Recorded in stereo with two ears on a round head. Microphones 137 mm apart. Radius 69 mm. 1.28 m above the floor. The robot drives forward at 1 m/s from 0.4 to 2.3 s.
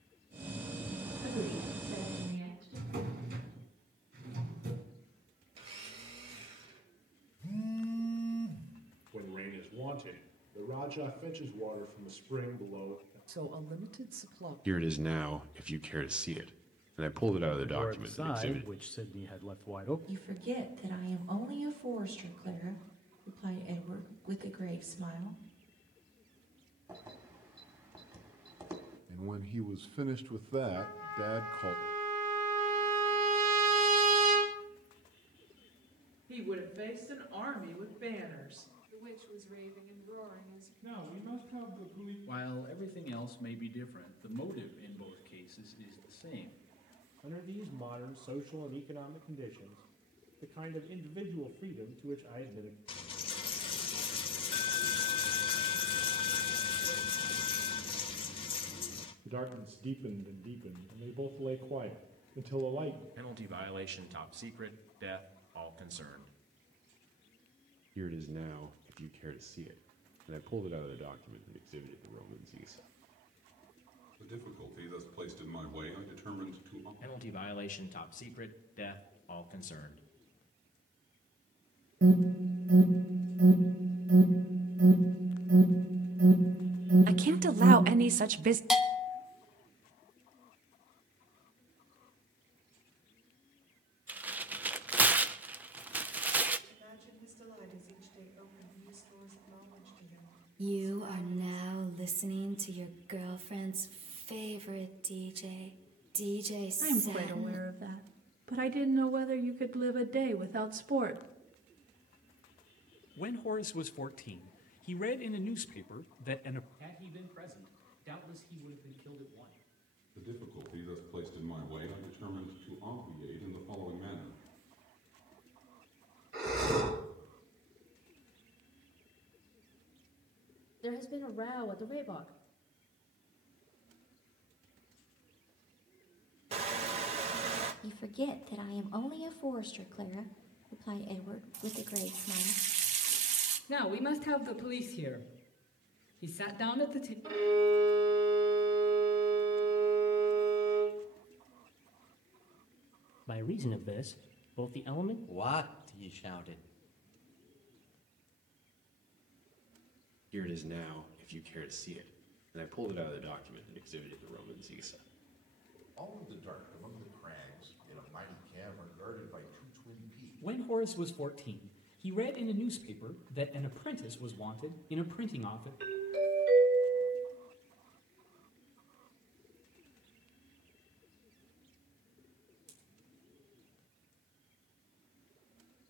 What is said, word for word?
Agreed, said Henriette. When rain is wanted, the Raja fetches water from the spring below. So a limited supply. Here it is now, if you care to see it. And I pulled it out of the, the document door at the side, which Sydney had left wide open. You forget that I am only a forester, Clara, replied Edward with a grave smile. And when he was finished with that, Dad called. He would have faced an army with banners. The witch was raving and roaring as... No, we must have the police... While everything else may be different, the motive in both cases is the same. Under these modern social and economic conditions, the kind of individual freedom to which I admitted... The darkness deepened and deepened, and they both lay quiet, until a light... Penalty violation, top secret, death, all concerned. Here it is now, if you care to see it. And I pulled it out of the document that exhibited the Romanses. The difficulty thus placed in my way, I determined to... Penalty violation, top secret, death, all concerned. I can't allow any such business. You are now listening to your girlfriend's favorite D J, D J Sam. I'm quite aware of that, but I didn't know whether you could live a day without sport. When Horace was fourteen, he read in a newspaper that an, had he been present, doubtless he would have been killed at once. The difficulty thus placed in my way, I determined to obviate in the following manner. There has been a row at the Raybach. You forget that I am only a forester, Clara, replied Edward with a grave smile. Now, we must have the police here. He sat down at the table. By reason of this, both the element... What? He shouted. Here it is now, if you care to see it. And I pulled it out of the document that exhibited the Romanses. All in the dark, among the crags, in a mighty cavern guarded by two twin peaks. When Horace was fourteen, he read in a newspaper that an apprentice was wanted in a printing office.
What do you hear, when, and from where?
1.2 s a woman speaking: 90° right, 7.5 m; by 2.7 s 85° right, 7.5 m
2.7 s a drawer: 70° right (ahead or behind), 2.5 m
5.6 s a blender: 40° right (ahead or behind), 2 m
7.4 s a phone buzzing: 15° left (ahead or behind), 2.5 m
9.1 s a man speaking: 40° right (ahead or behind), 5 m
13.3 s a woman speaking: 60° right (ahead or behind), 1.1 m
14.7 s a man speaking: 5° right (ahead or behind), 0.6 m
17.6 s a man speaking: 10° left (ahead or behind), 0.6 m
20.1 s a woman speaking: 65° right (ahead or behind), 3.5 m
26.9 s keys jangling: 20° right (ahead or behind), 2.5 m
29.1 s a man speaking: 35° right (ahead or behind), 0.6 m
30.8 s a trumpet: 50° right (ahead or behind), 5 m
36.3 s a woman speaking: 70° right (ahead or behind), 4 m
38.9 s a woman speaking: 65° right (ahead or behind), 2.5 m
40.8 s a man speaking: 65° right (ahead or behind), 2.5 m
42.3 s a man speaking: 70° left (ahead or behind), 2 m
47.2 s a man speaking: 30° right (ahead or behind), 0.9 m
52.9 s a dropped coin: 35° left (ahead or behind), 1.2 m
59.2 s a man speaking: 40° right (ahead or behind), 1.0 m
63.2 s a man speaking: 80° right, 1.3 m
68.0 s a man speaking: 40° right (ahead or behind), 0.5 m
74.2 s a man speaking: 55° right (ahead or behind), 4 m
77.0 s a man speaking: 55° left (ahead or behind), 1.4 m
82.0 s an alarm: 60° right (ahead or behind), 2 m
87.1 s a woman speaking: 60° right (ahead or behind), 0.6 m
88.7 s a bell: centre (ahead or behind), 1.3 m
94.1 s tearing paper: 10° right (ahead or behind), 0.6 m
96.7 s a woman speaking: 45° right (ahead or behind), 5.5 m
100.6 s a woman speaking: 40° right (ahead or behind), 1.5 m
106.8 s a woman speaking: 55° right (ahead or behind), 1.2 m
113.2 s a man speaking: 60° left (ahead or behind), 0.6 m
116.8 s a man speaking: 75° right (ahead or behind), 5.5 m
120.2 s a man speaking: 40° right (ahead or behind), 3 m
126.3 s breathing: 75° right (ahead or behind), 8.5 m
130.8 s a woman speaking: 30° left (ahead or behind), 0.9 m
136.5 s crushing: 40° right (ahead or behind), 1.0 m
137.8 s a woman speaking: 30° left (ahead or behind), 1.1 m
141.5 s a running tap: 45° right (ahead or behind), 0.8 m
143.7 s a man speaking: 70° left (ahead or behind), 1.5 m
147.2 s a violin: 30° right (ahead or behind), 5.5 m
153.3 s a man speaking: 50° left (ahead or behind), 0.8 m
155.3 s a man speaking: 45° left (ahead or behind), 1.0 m
160.3 s a man speaking: 55° right (ahead or behind), 1.6 m
166.0 s a man speaking: 35° right (ahead or behind), 5 m
170.4 s a man speaking: 40° left (ahead or behind), 1.0 m
175.8 s a doorbell: 70° right (ahead or behind), 6 m
182.7 s a pop: 75° right (ahead or behind), 5 m